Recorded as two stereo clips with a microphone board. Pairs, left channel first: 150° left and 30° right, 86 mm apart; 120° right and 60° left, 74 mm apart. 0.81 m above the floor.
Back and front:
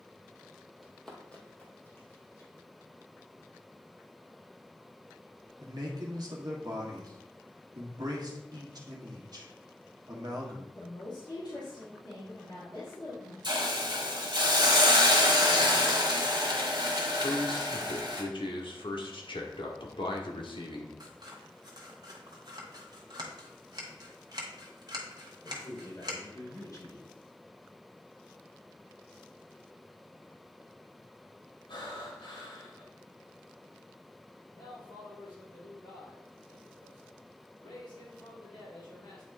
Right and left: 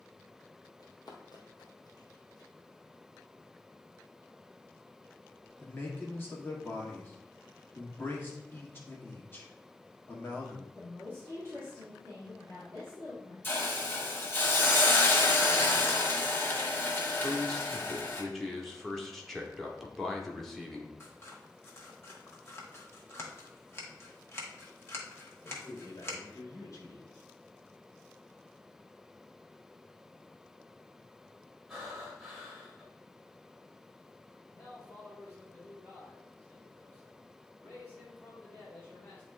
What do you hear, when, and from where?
0.8 s running footsteps: 120° right, 1.4 m; by 2.5 s 155° right, 2.5 m
5.6 s a man speaking: 60° right, 1.6 m
10.8 s a woman speaking: 175° right, 2 m
13.4 s a hiss: 60° right, 1.5 m
17.2 s a man speaking: 155° left, 1.5 m
21.0 s scissors: 65° right, 1.4 m
25.4 s a man speaking: 160° right, 2 m
31.7 s breathing: 150° left, 1.9 m
34.5 s a man speaking: straight behind, 3.5 m